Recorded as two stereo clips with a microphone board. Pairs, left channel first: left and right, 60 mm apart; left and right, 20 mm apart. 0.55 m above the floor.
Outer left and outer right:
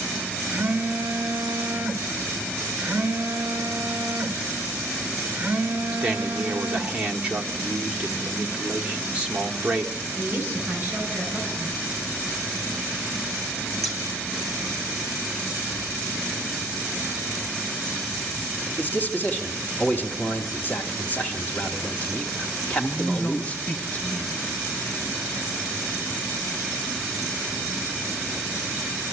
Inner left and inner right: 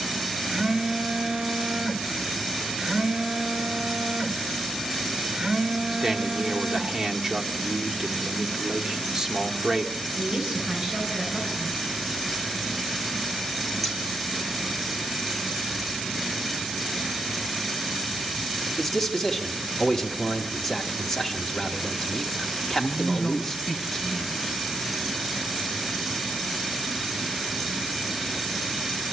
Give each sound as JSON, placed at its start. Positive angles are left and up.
{"t": 0.5, "sound": "a phone buzzing", "side_deg": -30, "distance_m": 1.4}
{"t": 5.9, "sound": "a man speaking", "side_deg": -25, "distance_m": 1.2}
{"t": 10.2, "sound": "a woman speaking", "side_deg": -25, "distance_m": 6.0}
{"t": 13.8, "sound": "scissors", "side_deg": 5, "distance_m": 5.0}
{"t": 18.8, "sound": "a man speaking", "side_deg": 30, "distance_m": 1.5}
{"t": 22.8, "sound": "a man speaking", "side_deg": 25, "distance_m": 0.6}